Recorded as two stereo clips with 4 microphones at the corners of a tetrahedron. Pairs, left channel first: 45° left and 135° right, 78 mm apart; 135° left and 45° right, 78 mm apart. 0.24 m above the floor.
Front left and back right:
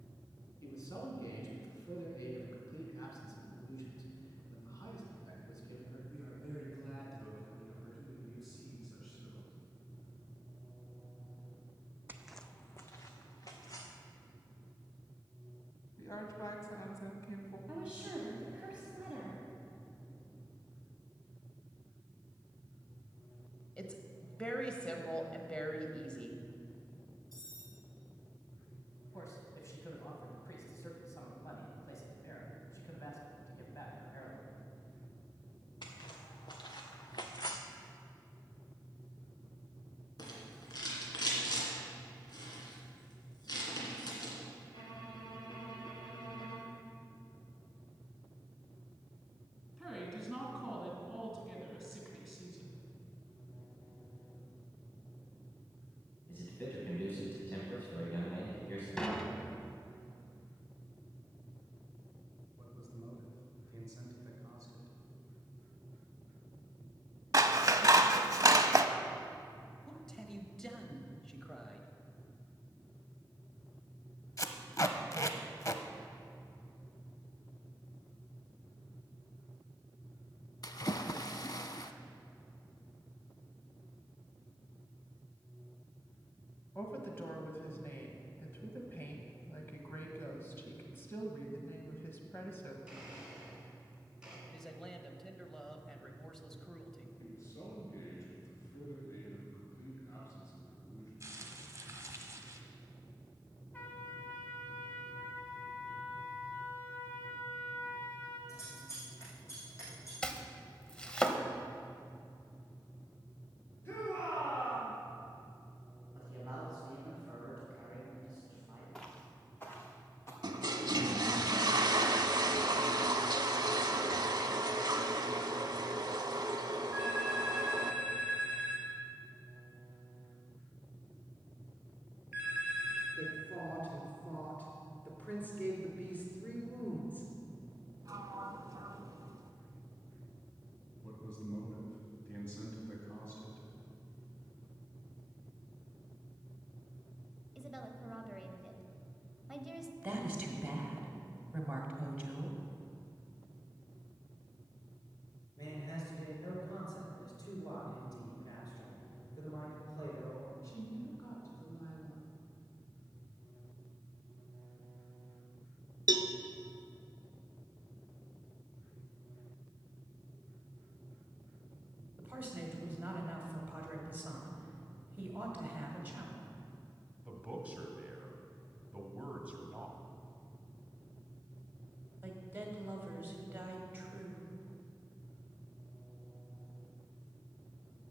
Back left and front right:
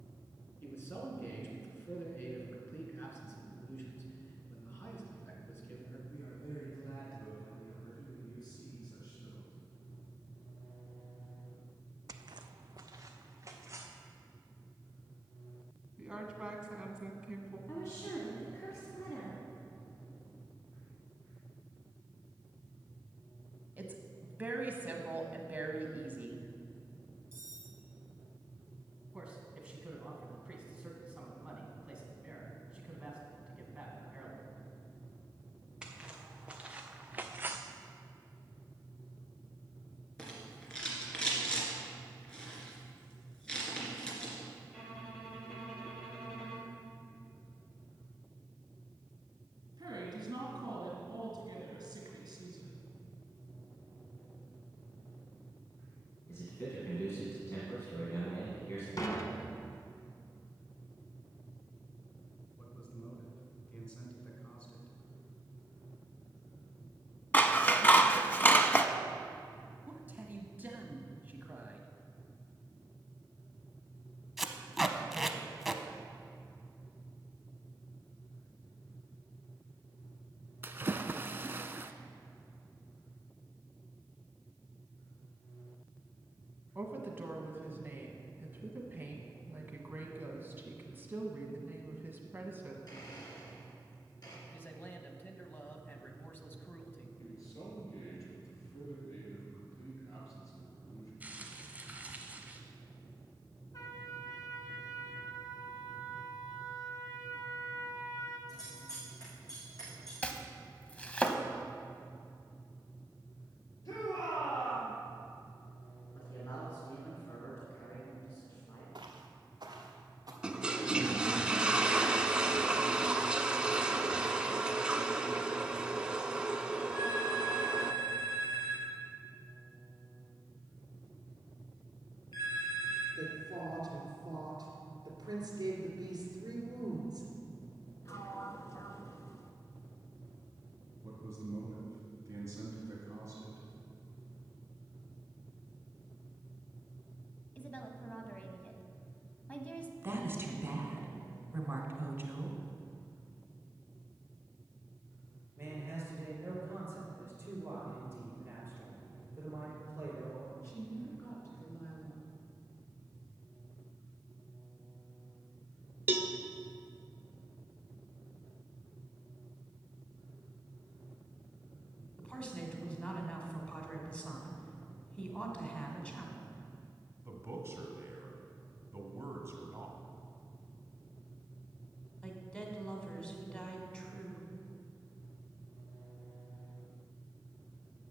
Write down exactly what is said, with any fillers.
He was so engaged with the further aid of a complete absence of illusions, when the highest effect was given her. We are very glad to have the opportunity of seeing such snow. The Archmax answered painful. I was sure that the cursed letter. It's very simple and very easy. Of course, if she could have offered the priest a certain sum of money in place of the Baron, she could have asked him to give back the heirloom. Perry does not call it altogether a sickly season. Is it fit or conducive to temperance for a young man to hear something? What was the motive? The incentive that caused it? What have you done? She cried. Over the door was his name, and through the paint, like a gray ghost, he could still read the name of his predecessor. It is a land of tender love and remorseless cruelty. He was so engaged with the further aid of a complete absence of illusion. They fought and fought. The prince gave the beast three wounds. What was the motive? The incentive that caused it? Isabella corroborated it. My dearest... That is too bad, remarked Hojo. Man has today no concept that is too lofty and deep and abstract for the mind of Plato. She never got to the land. The parsonage was not enough for Padre Passan. He ought to have a chapel. The books are there. The words are not. Like dead lovers who died true.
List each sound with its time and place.
0.6 s a man speaking: 85° left, 2.5 m
6.1 s a man speaking: 135° left, 3.5 m
12.1 s footsteps: 75° right, 0.5 m; by 13.9 s 10° left, 2 m
16.0 s a woman speaking: 30° left, 1.5 m
17.7 s a woman speaking: 160° left, 1.6 m
23.8 s a woman speaking: 15° right, 1.0 m
27.3 s cutlery clinking: 15° left, 3.5 m
29.1 s a man speaking: 25° left, 2 m
35.8 s footsteps: 35° left, 1.8 m; by 37.6 s 15° left, 0.8 m
40.2 s a rattle: 60° left, 2.5 m
44.7 s a violin: 55° left, 2.5 m
49.8 s a woman speaking: 45° right, 3 m
56.3 s a man speaking: 100° left, 1.9 m
59.0 s dishes clattering: 125° left, 1.0 m
62.6 s a man speaking: 175° right, 1.5 m
67.3 s scissors: 165° right, 0.5 m
69.9 s a man speaking: 30° right, 1.1 m
74.4 s tape being pulled: 45° left, 0.6 m
80.6 s a splash: 15° left, 0.5 m
86.8 s a woman speaking: 5° left, 1.3 m
92.9 s a blender: 150° left, 2.5 m
94.5 s a man speaking: 125° left, 1.0 m
97.2 s a man speaking: 95° left, 4 m
101.2 s crumpling: 105° right, 1.2 m
103.7 s a trumpet: 110° left, 1.6 m
108.5 s scissors: 95° left, 4.5 m
110.2 s chopping: 100° left, 0.8 m
113.8 s a shout: 105° left, 4.5 m
116.2 s a man speaking: 155° left, 2.5 m
119.0 s footsteps: 40° right, 1.5 m; by 120.3 s 5° right, 2.5 m
120.4 s a toilet flushing: 120° right, 0.7 m
126.9 s a phone ringing: 150° left, 3 m
133.2 s a woman speaking: 20° right, 3 m
138.1 s a sliding door: 175° right, 0.6 m
141.0 s a man speaking: 20° right, 1.9 m
147.6 s a woman speaking: 150° left, 1.0 m
150.0 s a woman speaking: 75° right, 1.5 m
155.6 s a man speaking: 20° left, 4 m
160.6 s a woman speaking: 85° left, 3 m
166.1 s a cowbell: 105° right, 0.8 m
172.2 s a man speaking: 170° right, 1.7 m
177.2 s a man speaking: 70° right, 1.7 m
182.2 s a woman speaking: 165° right, 1.6 m